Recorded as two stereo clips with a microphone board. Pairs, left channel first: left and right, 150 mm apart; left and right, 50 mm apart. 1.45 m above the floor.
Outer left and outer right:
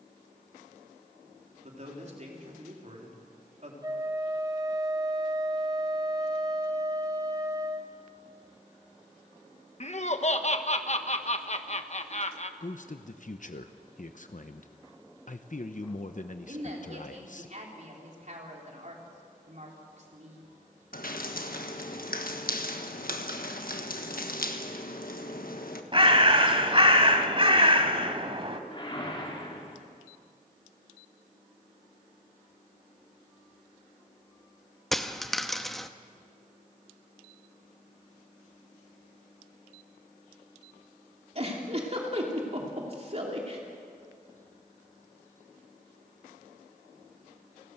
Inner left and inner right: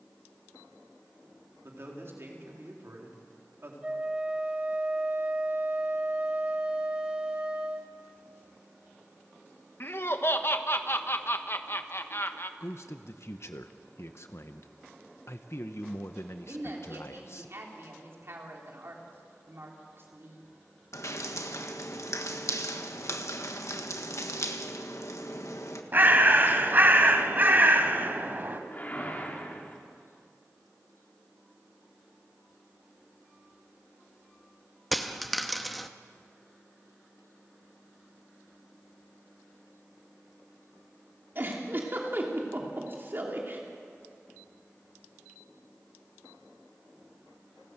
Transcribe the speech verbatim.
But though this danger be averted, of Ghost of the future, he exclaimed. I fear you more than any spectre I have seen. Acme of his power as an archer, remarked Smee. I know, silly.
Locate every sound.
1.6 s a man speaking: 55° right (ahead or behind), 4 m
3.8 s a flute: 20° right (ahead or behind), 1.3 m
9.8 s laughter: 50° left (ahead or behind), 1.4 m
12.6 s a man speaking: 60° left (ahead or behind), 0.8 m
16.5 s a woman speaking: 55° right (ahead or behind), 3.5 m
20.9 s dripping: 75° left (ahead or behind), 1.5 m
25.9 s a bird: 40° right (ahead or behind), 1.5 m
28.7 s a whoosh: 35° left (ahead or behind), 3 m
34.9 s a dropped coin: centre (ahead or behind), 0.9 m
41.4 s a giggle: 45° right (ahead or behind), 3 m